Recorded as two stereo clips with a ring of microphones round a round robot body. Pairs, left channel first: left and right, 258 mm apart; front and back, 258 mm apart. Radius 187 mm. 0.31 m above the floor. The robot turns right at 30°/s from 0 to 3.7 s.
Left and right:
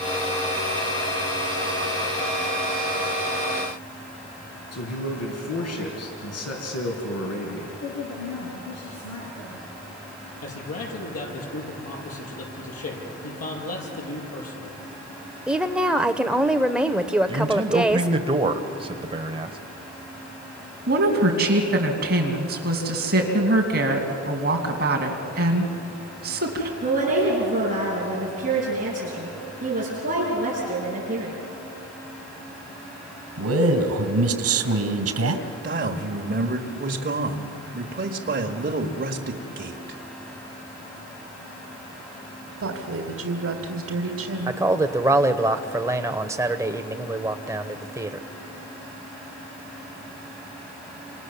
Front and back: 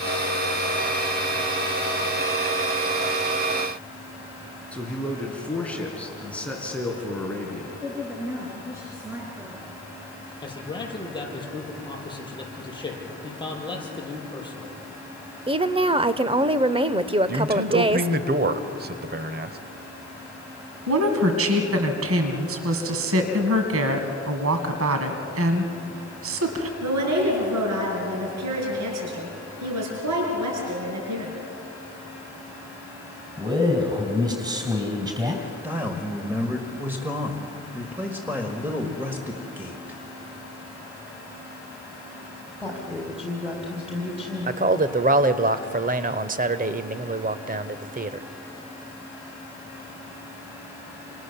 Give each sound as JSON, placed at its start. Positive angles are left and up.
{"t": 4.7, "sound": "a man speaking", "azimuth_deg": 85, "distance_m": 4.5}
{"t": 7.7, "sound": "a woman speaking", "azimuth_deg": 100, "distance_m": 5.0}
{"t": 10.4, "sound": "a man speaking", "azimuth_deg": 70, "distance_m": 7.5}
{"t": 15.5, "sound": "a woman speaking", "azimuth_deg": -170, "distance_m": 0.9}
{"t": 17.3, "sound": "a man speaking", "azimuth_deg": -150, "distance_m": 1.2}
{"t": 20.9, "sound": "a woman speaking", "azimuth_deg": -145, "distance_m": 2.5}
{"t": 26.8, "sound": "a woman speaking", "azimuth_deg": -155, "distance_m": 5.5}
{"t": 33.4, "sound": "a man speaking", "azimuth_deg": -105, "distance_m": 2.5}
{"t": 35.6, "sound": "a man speaking", "azimuth_deg": -100, "distance_m": 1.6}
{"t": 42.6, "sound": "a woman speaking", "azimuth_deg": -90, "distance_m": 1.8}
{"t": 44.5, "sound": "a man speaking", "azimuth_deg": -160, "distance_m": 1.0}